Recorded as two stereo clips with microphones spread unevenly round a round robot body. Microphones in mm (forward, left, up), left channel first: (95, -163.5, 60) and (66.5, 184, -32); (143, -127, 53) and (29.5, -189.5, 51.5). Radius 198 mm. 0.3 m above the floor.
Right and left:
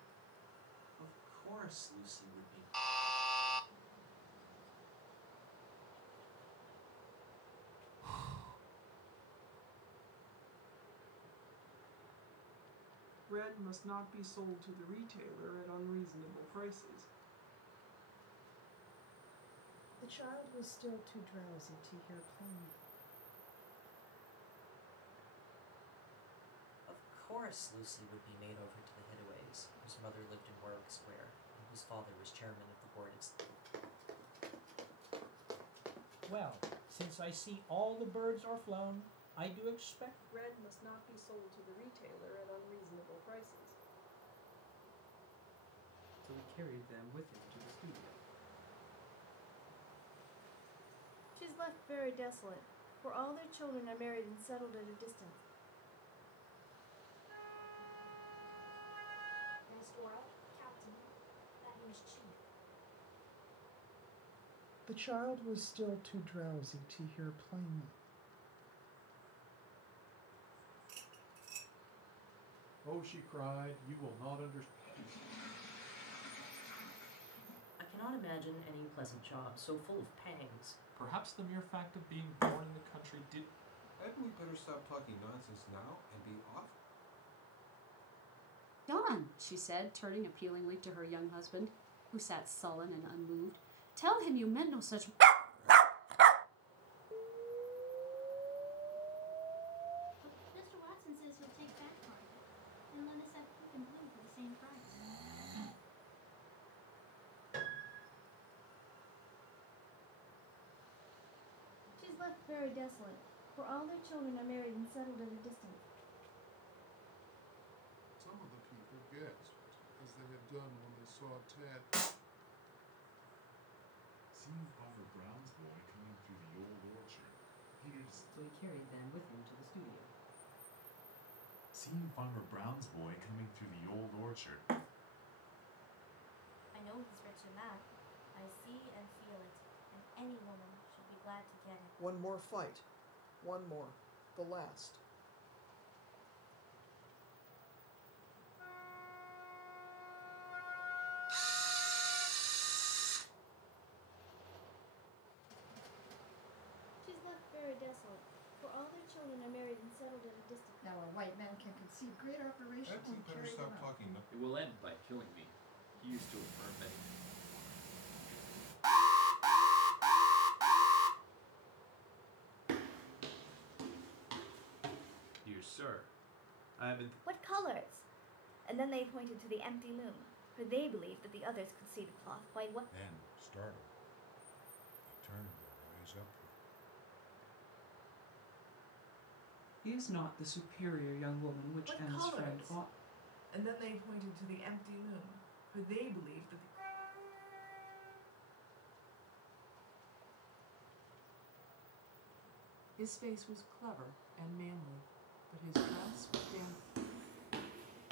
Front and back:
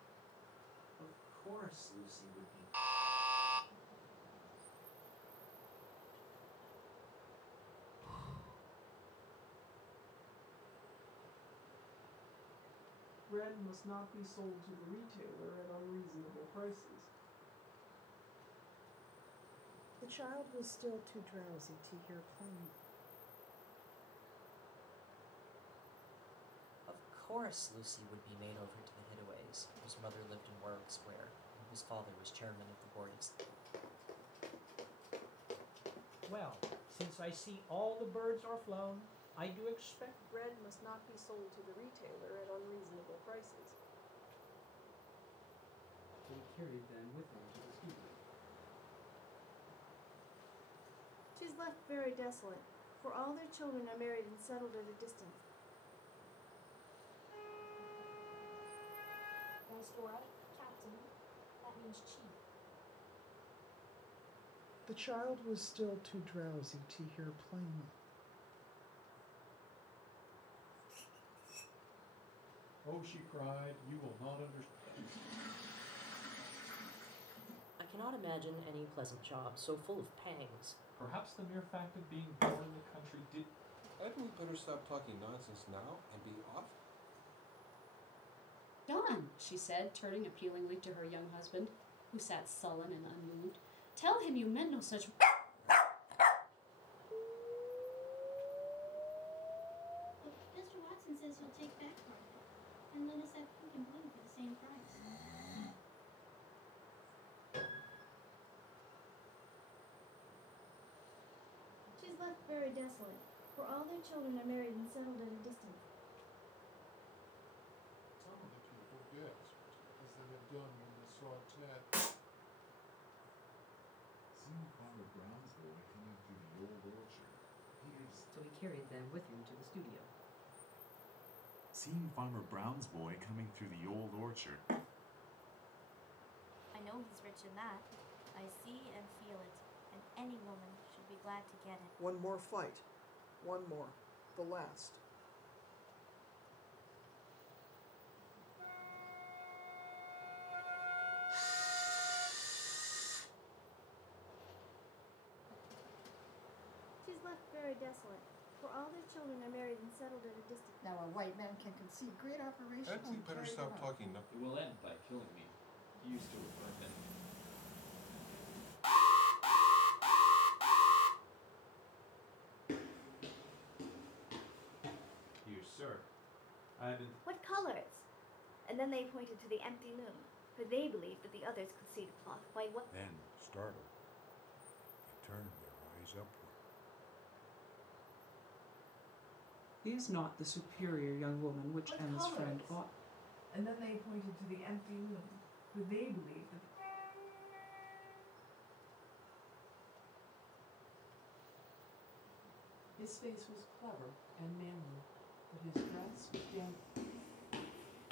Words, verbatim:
Of course Lucy would be... Bread must not be sold to the retailer at unreasonable prices. The child was still too drowsy to hear plainly. Of course Lucy would be made over to the Hittaways, whose mother lived in Warwick Square, and whose father was chairman of the board of state. Well, since I see all the birds are flown, I do expect bread must not be sold to the retailer at unreasonable prices. So he carried them with him to the studio. 'Tis left very desolate, for all their children are married and settled at a distance. As Dora, captain, that means chief. The child was still too drowsy to hear plainly. Oh, she cried, you will not understand. I cannot imagine any pleasant job so full of pangs. Perhaps the mere fact of being born in the country did... Hadn't we better stop talking nonsense now and be off? Don, she said, turning appealingly to her young husband, who sat sullen and unmoved. Tell him you meant no such... Mister Watson says he'll take back part of it, and let us have cook and blue for the same price. She's left very desolate, for all their children are married and settled at a distance. Some of the people gasped, as they had done when they saw Tad. Seeing Farmer Brown's boy coming through the old orchard, Peter's... So he carried them with him to the studio. Seeing Farmer Brown's boy coming through the old orchard. I know he's rich in that. I see and feel it, and any woman should be glad to get it. One more fight. One more. The last. She's left very desolate, for all their children are married and settled at a distance. Now a white man can conceive great operations. I think you better stop talking. It will end by killing me. He used to refer me. Dear sir, I have been... What colors? And then they pointed to the empty loom, for they believed that the others could see the cloth quite well. Then, startled, they turned their eyes upward. Is not the superior young woman which what Emma's colors? Friend ought... And then they pointed to the empty loom, for they believed that... His face was clever and manly, but his dress was damp.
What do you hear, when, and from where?
1.0 s a man speaking: 110° left, 3.5 m
2.7 s a buzzer: 155° left, 0.6 m
8.0 s breathing: 125° left, 0.6 m
13.3 s a woman speaking: 100° left, 3 m
20.0 s a woman speaking: 125° right, 1.2 m
26.9 s a man speaking: 105° right, 2 m
33.4 s running footsteps: 40° left, 4.5 m; by 37.1 s 15° right, 3.5 m
36.3 s a man speaking: 110° left, 0.9 m
40.3 s a woman speaking: 20° right, 1.4 m
46.2 s a man speaking: 60° left, 4.5 m
51.4 s a woman speaking: 30° left, 1.2 m
57.3 s a flute: 40° left, 2.5 m
59.7 s a woman speaking: 30° right, 5.5 m
64.9 s a woman speaking: 135° left, 1.0 m
70.9 s cutlery clinking: 115° left, 3 m
72.8 s a man speaking: 20° left, 2.5 m
74.7 s a toilet flushing: 40° right, 6 m
77.8 s a woman speaking: 140° right, 1.5 m
81.0 s a man speaking: 110° left, 1.9 m
82.4 s a thud: 170° right, 1.2 m
84.0 s a man speaking: 130° right, 1.3 m
88.9 s a woman speaking: 20° left, 2 m
95.2 s a dog barking: 35° left, 0.5 m
97.1 s an explosion: 120° left, 0.5 m
100.2 s a woman speaking: 5° left, 3 m
104.7 s snoring: 50° left, 1.9 m
107.5 s a piano: 35° left, 4.5 m
112.0 s a woman speaking: 175° left, 1.2 m
118.2 s a man speaking: 55° left, 2.5 m
121.9 s a clap: 155° left, 1.3 m
124.3 s a man speaking: 75° left, 4.5 m
128.3 s a man speaking: 55° right, 4.5 m
131.7 s a man speaking: 80° right, 2.5 m
134.7 s a thud: 165° left, 1.0 m
136.7 s a woman speaking: 65° right, 3 m
142.0 s a woman speaking: 15° left, 1.1 m
148.6 s a flute: 145° right, 1.5 m
151.3 s a camera shutter: 135° left, 1.6 m
157.0 s a woman speaking: 5° right, 0.9 m
160.8 s a woman speaking: 30° right, 3 m
162.9 s a man speaking: 60° right, 2.5 m
164.3 s a man speaking: 45° left, 4 m
166.1 s ticking: 85° left, 4 m
168.8 s an alarm: 35° left, 1.5 m
172.7 s footsteps: 65° left, 1.4 m; by 175.3 s 70° left, 5 m
175.4 s a man speaking: 120° left, 2.5 m
177.3 s a woman speaking: 85° left, 1.0 m
182.9 s a man speaking: 30° right, 1.1 m
189.8 s a woman speaking: 35° right, 4.5 m
191.9 s a woman speaking: 120° left, 3.5 m
196.8 s a flute: 40° left, 1.8 m
203.0 s a woman speaking: 65° left, 2.5 m
205.8 s footsteps: 105° left, 0.7 m; by 208.1 s 25° left, 2 m